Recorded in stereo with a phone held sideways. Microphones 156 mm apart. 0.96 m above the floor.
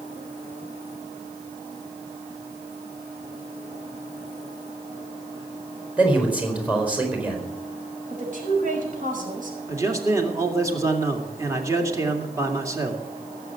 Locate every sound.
6.0 s a man speaking: 10° right (ahead or behind), 4.5 m
8.1 s a woman speaking: 60° right (ahead or behind), 5.5 m
9.7 s a man speaking: 20° right (ahead or behind), 2.5 m